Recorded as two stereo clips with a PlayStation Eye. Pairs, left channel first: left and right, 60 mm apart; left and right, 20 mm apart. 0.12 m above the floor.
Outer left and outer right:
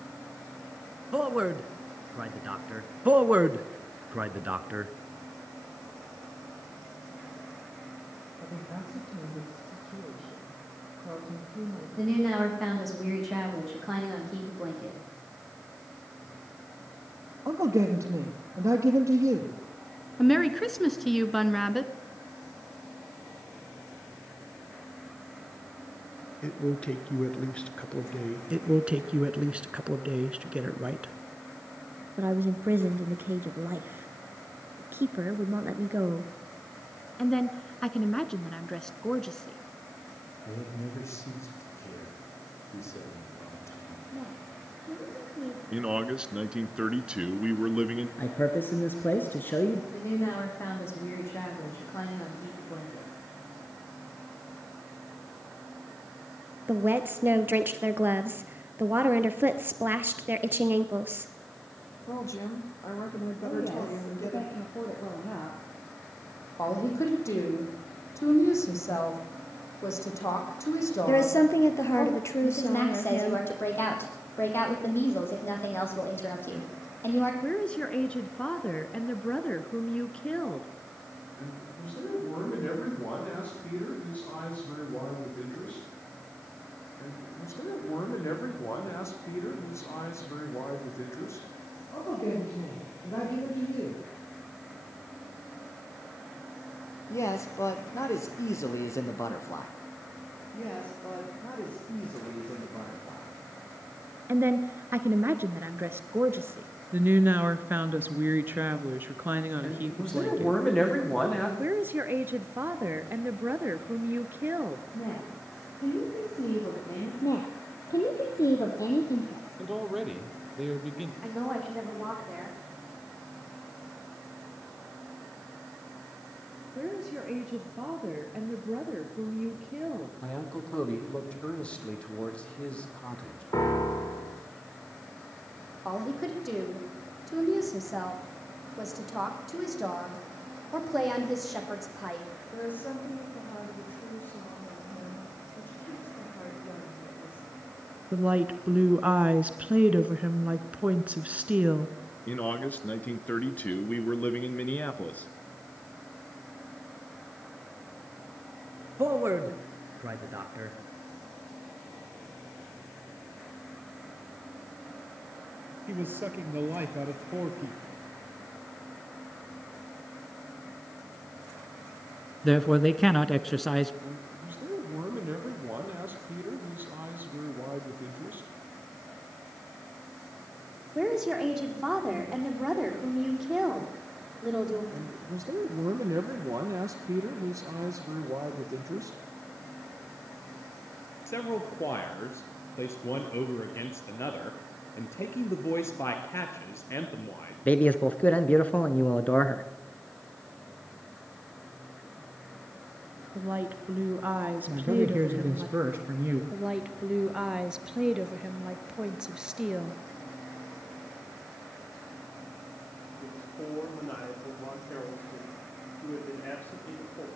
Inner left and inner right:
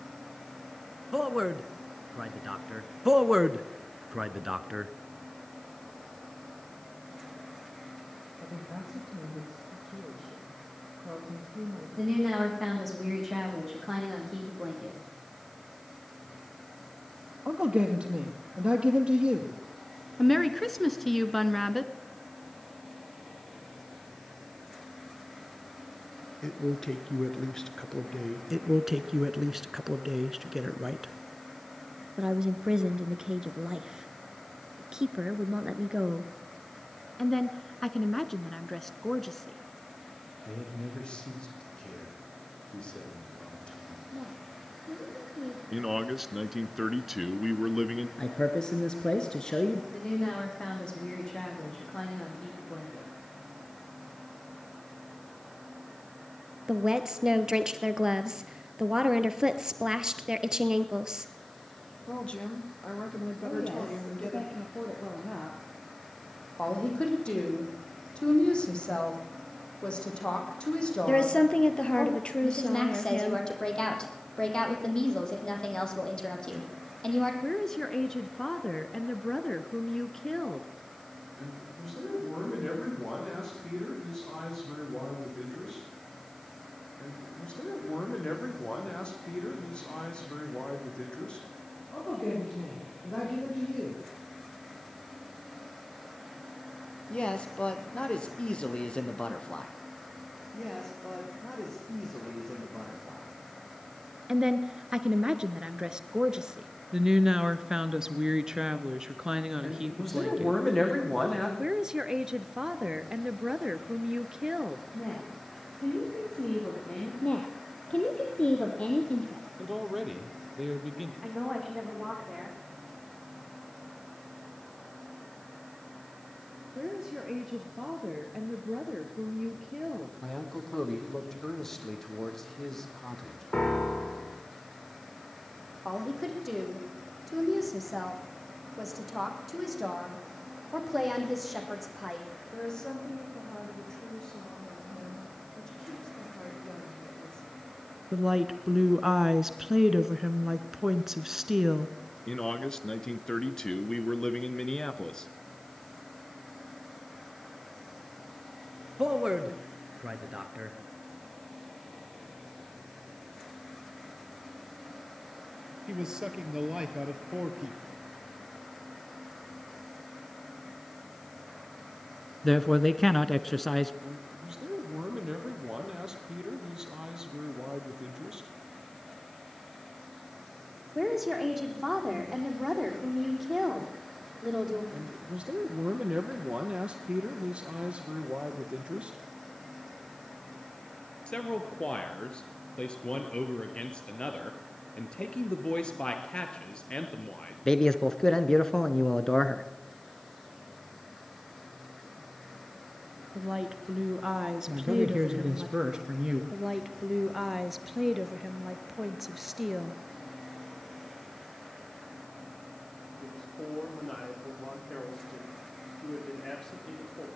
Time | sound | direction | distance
1.1 | a man speaking | 15° right (ahead or behind) | 1.3 m
3.0 | a man speaking | 25° right (ahead or behind) | 1.2 m
8.4 | a woman speaking | 5° right (ahead or behind) | 5 m
12.0 | a woman speaking | centre (ahead or behind) | 7.5 m
17.4 | a man speaking | 55° right (ahead or behind) | 2.5 m
20.2 | a woman speaking | 5° left (ahead or behind) | 1.5 m
26.4 | a man speaking | 20° left (ahead or behind) | 1.9 m
28.5 | a man speaking | 20° right (ahead or behind) | 1.2 m
32.2 | a woman speaking | 40° right (ahead or behind) | 1.4 m
37.2 | a woman speaking | 10° left (ahead or behind) | 1.1 m
40.5 | a man speaking | 50° left (ahead or behind) | 5 m
44.1 | a woman speaking | centre (ahead or behind) | 5.5 m
45.7 | a man speaking | 15° right (ahead or behind) | 1.3 m
48.2 | a man speaking | 35° left (ahead or behind) | 1.9 m
49.9 | a woman speaking | 45° left (ahead or behind) | 7.5 m
56.7 | a woman speaking | 35° right (ahead or behind) | 2.0 m
62.1 | a woman speaking | 55° left (ahead or behind) | 3.5 m
63.4 | a woman speaking | 40° left (ahead or behind) | 4 m
66.6 | a woman speaking | 55° left (ahead or behind) | 5 m
71.1 | a woman speaking | 55° left (ahead or behind) | 2.5 m
72.4 | a woman speaking | 40° left (ahead or behind) | 5.5 m
77.4 | a woman speaking | 20° left (ahead or behind) | 1.3 m
81.4 | a man speaking | 25° left (ahead or behind) | 8.5 m
87.0 | a man speaking | 55° left (ahead or behind) | 5.5 m
91.9 | a man speaking | 55° left (ahead or behind) | 9.5 m
97.1 | a man speaking | 55° left (ahead or behind) | 3 m
100.5 | a man speaking | 20° left (ahead or behind) | 5 m
104.3 | a woman speaking | 40° right (ahead or behind) | 1.6 m
106.9 | a woman speaking | 35° right (ahead or behind) | 1.6 m
109.6 | a man speaking | 15° left (ahead or behind) | 8 m
111.6 | a woman speaking | 35° right (ahead or behind) | 1.5 m
114.9 | a woman speaking | 65° left (ahead or behind) | 6.5 m
117.2 | a woman speaking | 65° left (ahead or behind) | 3 m
119.6 | a man speaking | 5° right (ahead or behind) | 3 m
121.2 | a woman speaking | centre (ahead or behind) | 9.5 m
126.8 | a woman speaking | 10° right (ahead or behind) | 2.5 m
130.2 | a man speaking | 20° left (ahead or behind) | 4.5 m
133.5 | a piano | 80° left | 3 m
135.8 | a woman speaking | centre (ahead or behind) | 5.5 m
142.5 | a woman speaking | 35° left (ahead or behind) | 7 m
148.1 | a woman speaking | 25° right (ahead or behind) | 1.2 m
152.3 | a man speaking | 30° left (ahead or behind) | 1.7 m
159.0 | a man speaking | 45° right (ahead or behind) | 2 m
165.9 | a man speaking | 35° right (ahead or behind) | 2 m
172.4 | a man speaking | 5° left (ahead or behind) | 1.1 m
174.0 | a man speaking | 35° right (ahead or behind) | 3 m
180.9 | a woman speaking | 5° right (ahead or behind) | 5.5 m
184.9 | a man speaking | 65° right (ahead or behind) | 2.5 m
191.3 | a man speaking | 50° left (ahead or behind) | 2 m
197.7 | a man speaking | 25° left (ahead or behind) | 1.3 m
203.3 | a woman speaking | 30° right (ahead or behind) | 1.9 m
204.7 | a man speaking | 35° right (ahead or behind) | 2 m
206.5 | a woman speaking | 15° right (ahead or behind) | 1.6 m
213.2 | a man speaking | 30° left (ahead or behind) | 5.5 m